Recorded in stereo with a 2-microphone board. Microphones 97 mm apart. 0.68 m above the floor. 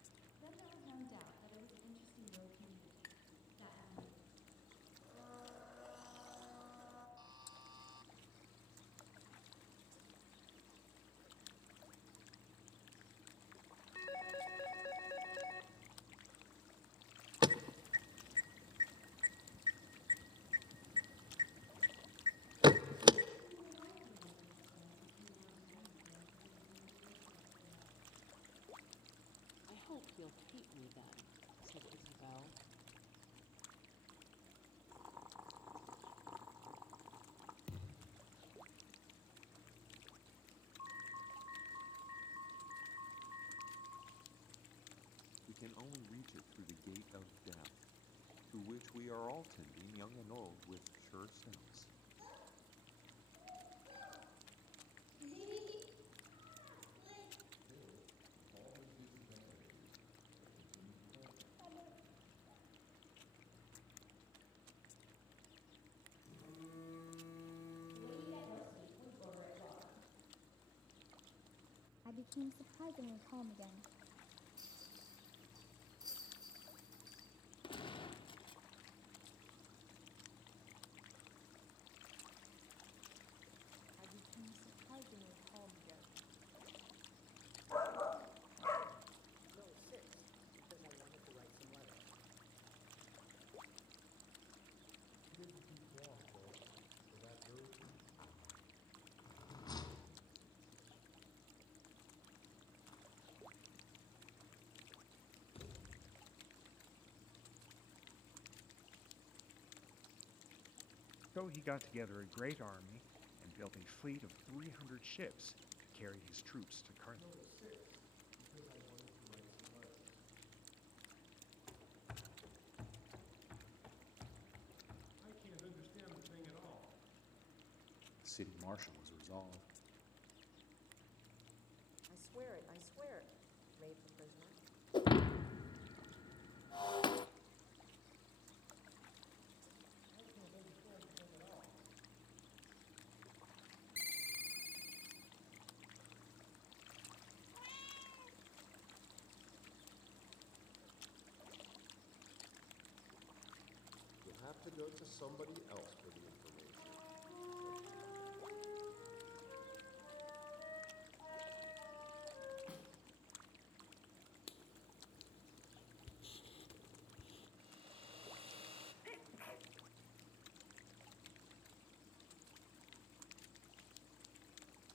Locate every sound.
0.4 s a woman speaking: 50° left (ahead or behind), 5 m; by 4.0 s 65° left (ahead or behind), 9 m
3.0 s tapping: 30° left (ahead or behind), 1.8 m
5.0 s a blender: 5° right (ahead or behind), 5 m
7.2 s a buzzer: 50° right (ahead or behind), 1.1 m
13.9 s a phone ringing: 35° left (ahead or behind), 1.7 m
17.4 s an alarm: 50° right (ahead or behind), 0.6 m
23.4 s a woman speaking: 55° left (ahead or behind), 9 m
29.7 s a woman speaking: 70° left (ahead or behind), 1.6 m
31.6 s footsteps: 10° right (ahead or behind), 0.9 m
34.9 s boiling: 30° right (ahead or behind), 0.9 m
37.7 s a thud: 10° left (ahead or behind), 5.5 m
40.8 s an alarm: 40° right (ahead or behind), 4 m
45.5 s a man speaking: 40° left (ahead or behind), 0.7 m
52.2 s a child speaking: 80° right, 8.5 m
57.7 s a man speaking: 60° right (ahead or behind), 5 m
61.4 s a child speaking: 15° right (ahead or behind), 4.5 m
66.2 s a phone buzzing: 30° left (ahead or behind), 7.5 m
67.9 s a woman speaking: 80° left, 6 m
72.0 s a woman speaking: 40° right (ahead or behind), 1.0 m
74.6 s a rattle: 40° right (ahead or behind), 6.5 m
77.6 s a gunshot: 60° left (ahead or behind), 1.2 m
84.0 s a woman speaking: 35° right (ahead or behind), 1.6 m
87.7 s a shout: 30° left (ahead or behind), 0.9 m
89.5 s a man speaking: 15° right (ahead or behind), 2.5 m
95.3 s a man speaking: 50° left (ahead or behind), 3 m
97.8 s a rattle: 45° left (ahead or behind), 2.5 m
105.5 s a pop: 80° left, 7 m
111.3 s a man speaking: 15° left (ahead or behind), 0.5 m
117.2 s a man speaking: 15° right (ahead or behind), 6.5 m
121.7 s running footsteps: centre (ahead or behind), 2.5 m; by 125.1 s 20° right (ahead or behind), 4 m
125.2 s a man speaking: 10° left (ahead or behind), 8 m
128.2 s a man speaking: 35° left (ahead or behind), 1.5 m
132.1 s a woman speaking: 30° right (ahead or behind), 2.5 m
134.9 s breaking glass: 55° left (ahead or behind), 0.6 m
140.1 s a man speaking: 60° left (ahead or behind), 4 m
144.0 s a ringtone: 20° right (ahead or behind), 1.1 m
147.5 s a cat meowing: 70° left (ahead or behind), 0.5 m
154.2 s a man speaking: 55° left (ahead or behind), 2 m
156.8 s a flute: 65° left (ahead or behind), 6.5 m
162.7 s a snare drum: 15° right (ahead or behind), 5 m
164.5 s writing: 85° left, 0.7 m
167.6 s a hair dryer: 80° right, 2.5 m
169.0 s a sneeze: 20° left (ahead or behind), 1.7 m